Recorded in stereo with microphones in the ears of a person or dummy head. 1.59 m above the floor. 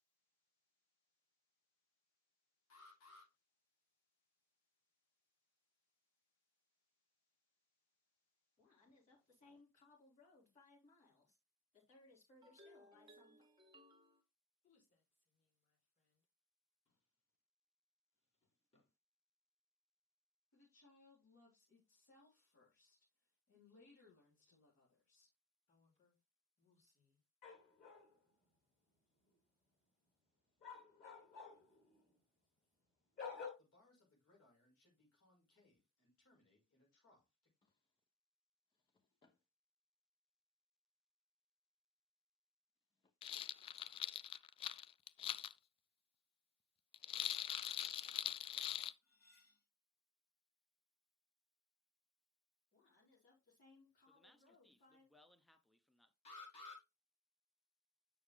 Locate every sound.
2.7 s an alarm: 80° left, 3.5 m
8.6 s a woman speaking: 45° left (ahead or behind), 4.5 m
12.4 s a ringtone: 20° right (ahead or behind), 1.9 m
14.6 s a woman speaking: 40° left (ahead or behind), 3.5 m
16.9 s a drawer: 35° left (ahead or behind), 4 m
20.5 s a woman speaking: 80° left, 4 m
25.7 s a woman speaking: 45° left (ahead or behind), 4.5 m
27.4 s a dog barking: 40° left (ahead or behind), 3 m
33.6 s a man speaking: 85° left, 5 m
37.6 s a drawer: 25° left (ahead or behind), 1.1 m
43.2 s a rattle: 35° left (ahead or behind), 0.5 m
49.0 s cutlery clinking: 80° left, 4.5 m
52.7 s a woman speaking: 55° left (ahead or behind), 4 m
54.1 s a man speaking: centre (ahead or behind), 0.7 m
56.2 s an alarm: 40° left (ahead or behind), 3 m